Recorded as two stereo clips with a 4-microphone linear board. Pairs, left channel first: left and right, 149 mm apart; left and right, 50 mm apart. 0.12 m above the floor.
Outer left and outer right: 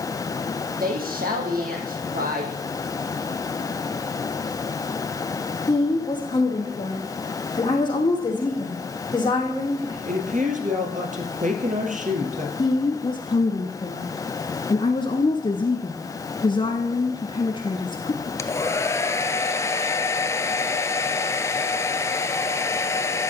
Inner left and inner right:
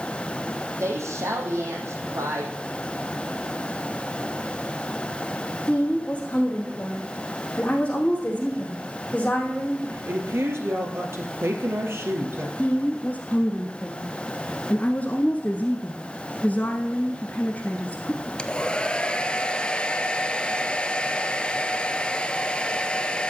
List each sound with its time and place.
0.8 s a woman speaking: 75° right (ahead or behind), 4 m
5.7 s a woman speaking: 30° left (ahead or behind), 5.5 m
10.1 s a woman speaking: 60° right (ahead or behind), 3 m
12.6 s a woman speaking: 30° left (ahead or behind), 1.2 m
18.4 s a hair dryer: 20° left (ahead or behind), 0.9 m